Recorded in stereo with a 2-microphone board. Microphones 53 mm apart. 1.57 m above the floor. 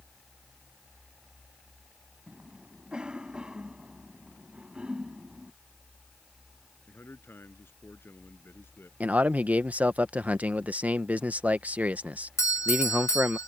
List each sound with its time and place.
2.3 s a cough: 15° right (ahead or behind)
6.9 s a man speaking: 45° left (ahead or behind)
9.0 s a man speaking: 30° right (ahead or behind)
12.4 s a doorbell: 60° left (ahead or behind)